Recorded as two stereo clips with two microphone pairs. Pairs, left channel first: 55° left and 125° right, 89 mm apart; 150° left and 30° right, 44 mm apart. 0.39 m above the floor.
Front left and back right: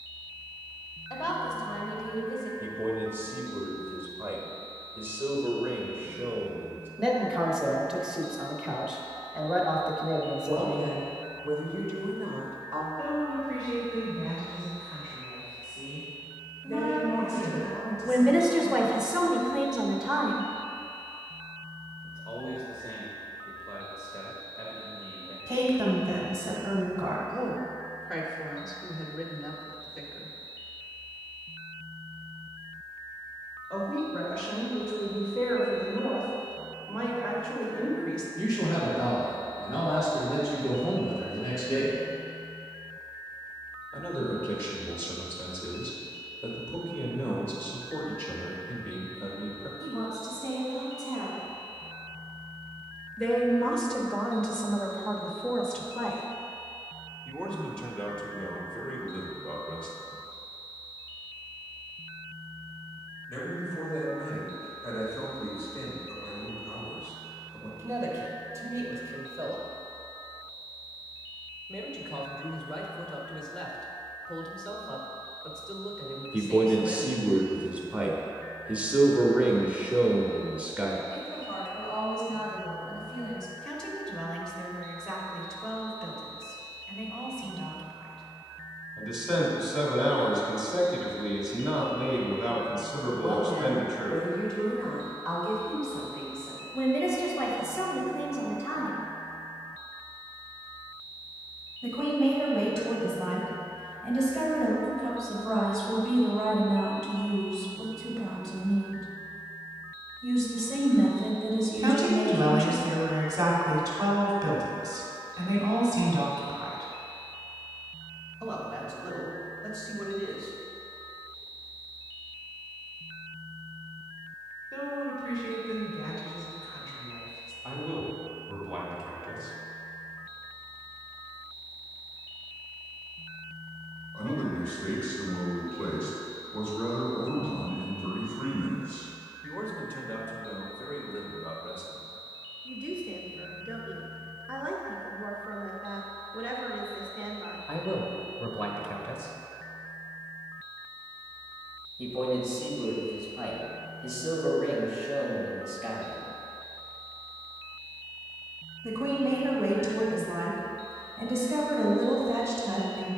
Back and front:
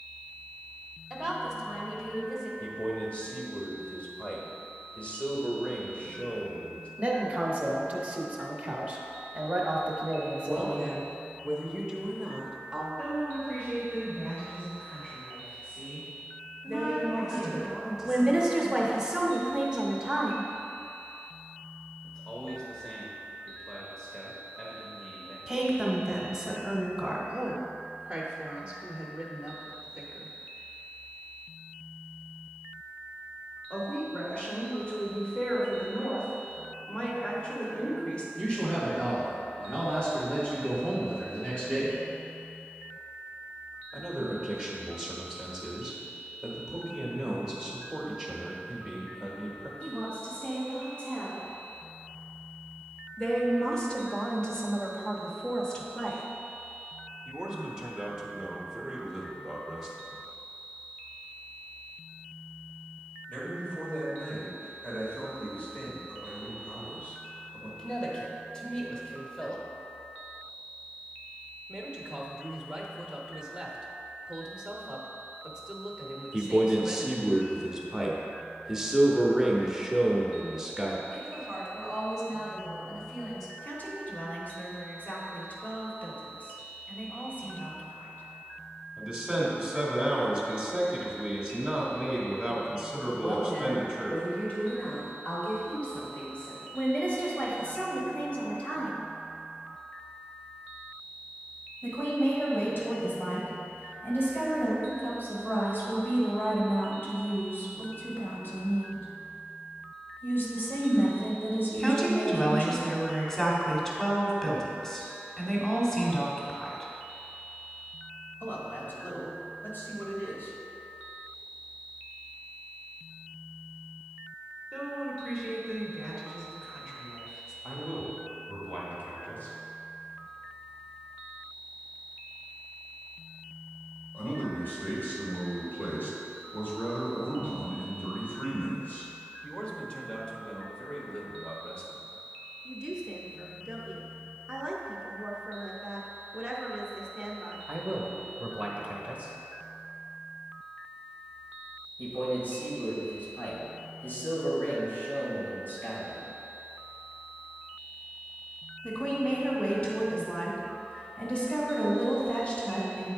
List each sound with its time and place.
1.1 s a woman speaking: 55° left, 1.5 m
2.6 s a man speaking: straight behind, 1.0 m
7.0 s a man speaking: 45° right, 0.9 m
10.4 s a woman speaking: 85° right, 0.9 m
13.0 s a woman speaking: 115° left, 1.5 m
16.7 s a woman speaking: 40° left, 1.0 m
18.1 s a woman speaking: 50° right, 0.9 m
22.0 s a man speaking: 80° left, 1.1 m
25.5 s a woman speaking: 105° right, 1.2 m
27.3 s a woman speaking: 20° right, 0.8 m
33.7 s a woman speaking: 115° left, 1.6 m
38.4 s a man speaking: 90° left, 1.9 m
43.9 s a man speaking: 35° left, 1.5 m
49.8 s a woman speaking: 90° left, 2 m
53.2 s a woman speaking: 115° left, 0.9 m
57.2 s a man speaking: 10° left, 1.0 m
63.3 s a man speaking: 105° left, 2.0 m
67.8 s a man speaking: 150° right, 1.0 m
71.7 s a man speaking: 5° right, 1.0 m
76.3 s a man speaking: 85° right, 0.8 m
81.1 s a woman speaking: 65° left, 1.9 m
83.6 s a woman speaking: 130° left, 1.3 m
89.0 s a man speaking: 40° right, 1.3 m
93.2 s a woman speaking: 125° left, 1.6 m
96.7 s a woman speaking: 100° left, 1.4 m
101.8 s a woman speaking: 135° left, 2 m
104.8 s a woman speaking: 140° left, 1.8 m
111.8 s a woman speaking: 135° right, 1.0 m
118.4 s a man speaking: 135° left, 2 m
124.7 s a woman speaking: 50° left, 1.5 m
127.6 s a man speaking: 155° left, 1.6 m
134.1 s a man speaking: 125° left, 2 m
139.4 s a man speaking: 105° left, 1.1 m
142.7 s a woman speaking: 80° right, 0.8 m
147.7 s a man speaking: 10° left, 1.1 m
152.0 s a man speaking: 150° left, 1.9 m
158.8 s a woman speaking: 170° right, 1.1 m